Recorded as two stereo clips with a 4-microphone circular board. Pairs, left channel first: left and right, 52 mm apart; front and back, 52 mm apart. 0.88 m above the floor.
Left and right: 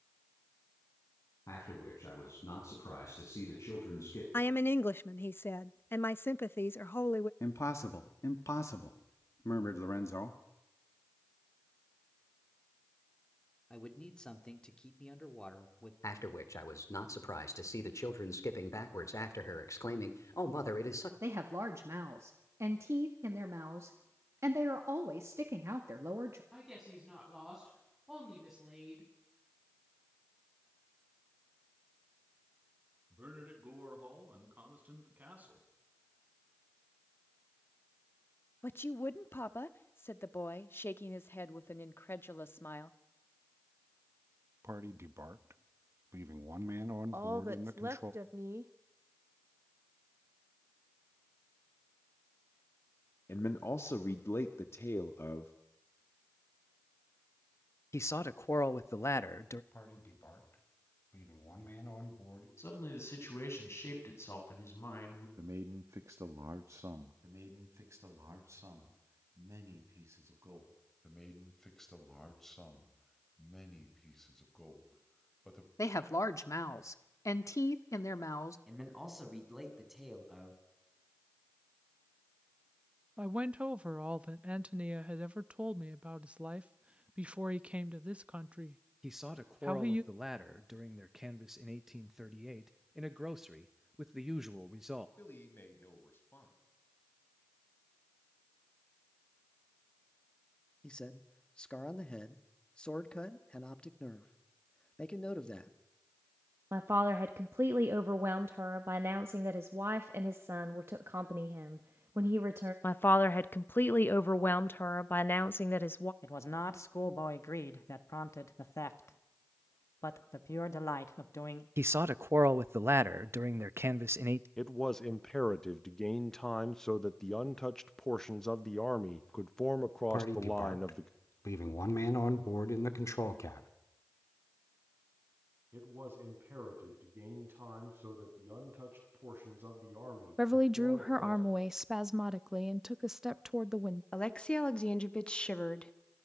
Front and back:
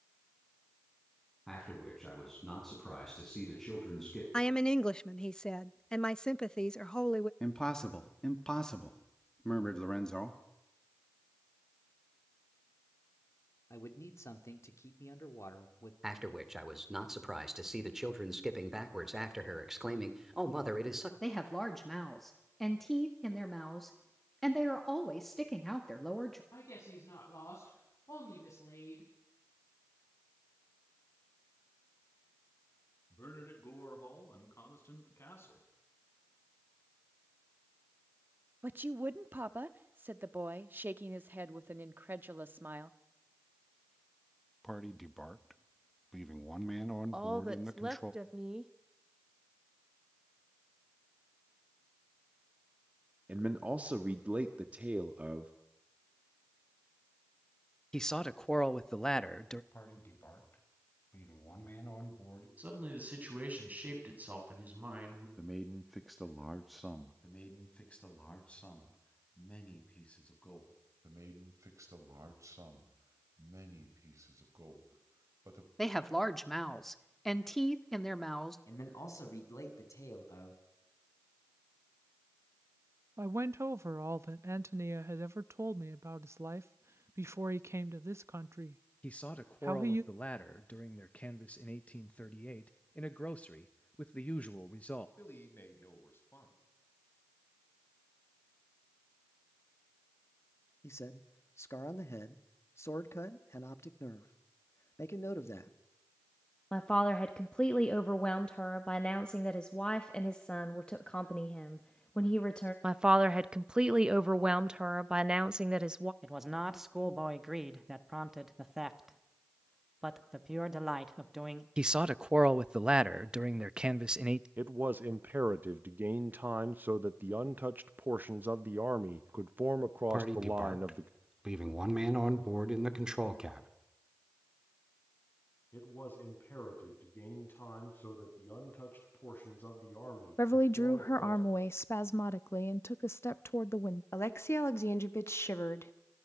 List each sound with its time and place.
1.5 s a man speaking: 85° left, 8.5 m
4.3 s a woman speaking: 70° left, 0.6 m
7.4 s a man speaking: 75° left, 1.6 m
13.7 s a man speaking: 15° left, 3 m
16.0 s a man speaking: 95° left, 2.5 m
21.2 s a woman speaking: 85° right, 1.9 m
26.5 s a woman speaking: 5° right, 7 m
33.1 s a man speaking: 35° right, 8.5 m
38.6 s a woman speaking: 130° left, 1.2 m
44.6 s a man speaking: 85° right, 1.2 m
47.1 s a woman speaking: 105° right, 1.2 m
53.3 s a man speaking: 120° left, 1.5 m
57.9 s a man speaking: 75° left, 1.0 m
59.7 s a man speaking: 45° left, 6 m
62.6 s a man speaking: 120° left, 8.5 m
65.4 s a man speaking: 90° right, 1.3 m
67.2 s a man speaking: 65° right, 6 m
71.0 s a man speaking: 175° left, 5 m
75.8 s a woman speaking: 85° left, 1.5 m
78.7 s a man speaking: 5° right, 5.5 m
83.2 s a woman speaking: 155° right, 0.7 m
89.0 s a man speaking: 15° right, 1.0 m
95.2 s a man speaking: 45° left, 5 m
100.8 s a man speaking: 20° left, 1.6 m
106.7 s a woman speaking: 65° right, 1.3 m
112.8 s a woman speaking: 110° left, 0.8 m
116.2 s a man speaking: 95° left, 1.6 m
121.8 s a man speaking: 110° right, 0.6 m
124.6 s a man speaking: 165° left, 1.0 m
130.1 s a man speaking: 105° left, 2 m
135.7 s a man speaking: 50° right, 9 m
140.4 s a woman speaking: 10° right, 0.6 m
144.1 s a woman speaking: 20° left, 1.3 m